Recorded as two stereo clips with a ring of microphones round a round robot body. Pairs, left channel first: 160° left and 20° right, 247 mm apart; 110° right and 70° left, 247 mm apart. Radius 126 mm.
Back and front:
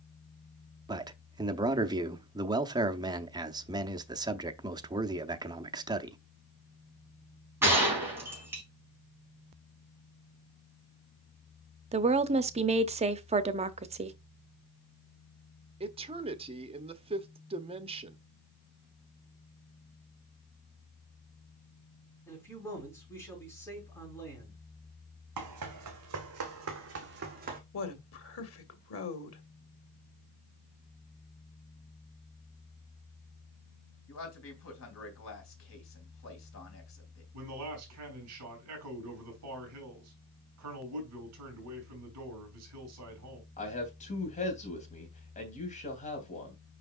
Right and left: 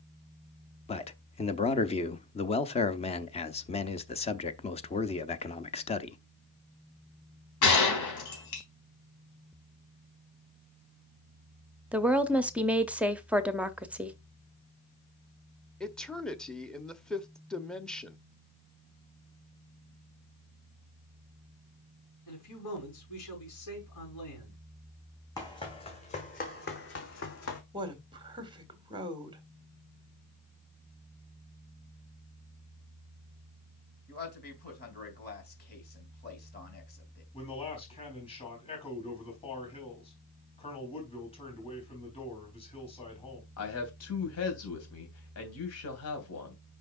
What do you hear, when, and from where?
0.9 s a man speaking: 80° right, 0.7 m
7.6 s a gunshot: 105° right, 3.5 m
11.9 s a woman speaking: 10° right, 0.7 m
15.8 s a woman speaking: 30° right, 0.7 m
22.3 s a man speaking: 120° right, 4.5 m
25.4 s running footsteps: 35° right, 1.9 m; by 27.6 s 80° right, 1.7 m
27.7 s a woman speaking: 135° left, 1.7 m
34.1 s a man speaking: 165° right, 3 m
37.3 s a man speaking: 45° right, 3 m
43.6 s a man speaking: 140° right, 3 m